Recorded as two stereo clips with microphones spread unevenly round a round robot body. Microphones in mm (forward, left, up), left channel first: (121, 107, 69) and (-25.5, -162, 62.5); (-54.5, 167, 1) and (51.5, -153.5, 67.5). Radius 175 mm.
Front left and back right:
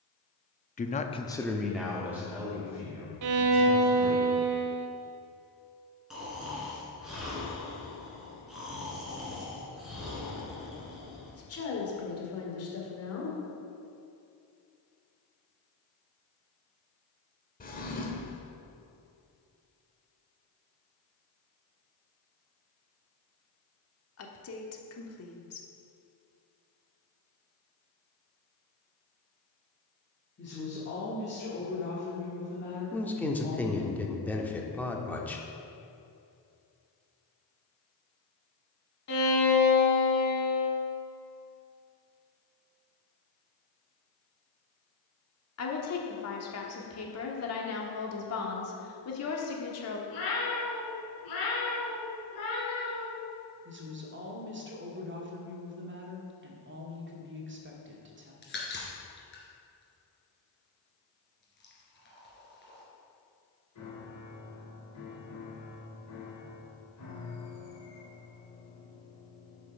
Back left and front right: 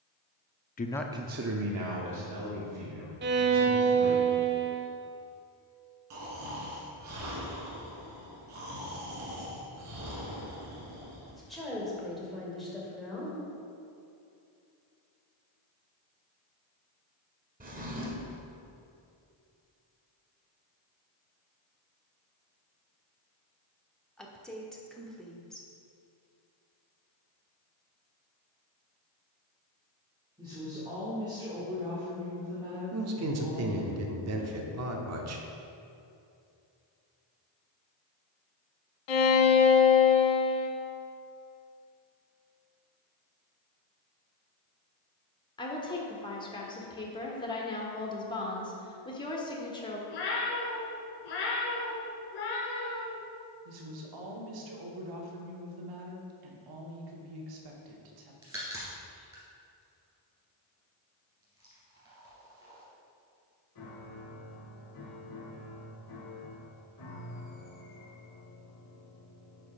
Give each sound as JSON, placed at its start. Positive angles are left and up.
{"t": 0.8, "sound": "a man speaking", "azimuth_deg": 110, "distance_m": 0.7}
{"t": 3.2, "sound": "a violin", "azimuth_deg": -135, "distance_m": 0.7}
{"t": 6.1, "sound": "snoring", "azimuth_deg": -30, "distance_m": 3.0}
{"t": 11.3, "sound": "a woman speaking", "azimuth_deg": 25, "distance_m": 2.0}
{"t": 17.6, "sound": "a drawer", "azimuth_deg": 0, "distance_m": 1.4}
{"t": 24.2, "sound": "a woman speaking", "azimuth_deg": 25, "distance_m": 1.3}
{"t": 30.4, "sound": "a woman speaking", "azimuth_deg": 15, "distance_m": 1.8}
{"t": 32.9, "sound": "a man speaking", "azimuth_deg": -25, "distance_m": 1.2}
{"t": 39.1, "sound": "a violin", "azimuth_deg": 120, "distance_m": 1.3}
{"t": 45.6, "sound": "a woman speaking", "azimuth_deg": 45, "distance_m": 1.6}
{"t": 50.1, "sound": "a cat meowing", "azimuth_deg": 90, "distance_m": 2.5}
{"t": 53.6, "sound": "a woman speaking", "azimuth_deg": -75, "distance_m": 1.6}
{"t": 58.4, "sound": "a crack", "azimuth_deg": 5, "distance_m": 2.5}
{"t": 63.8, "sound": "a piano", "azimuth_deg": 95, "distance_m": 2.5}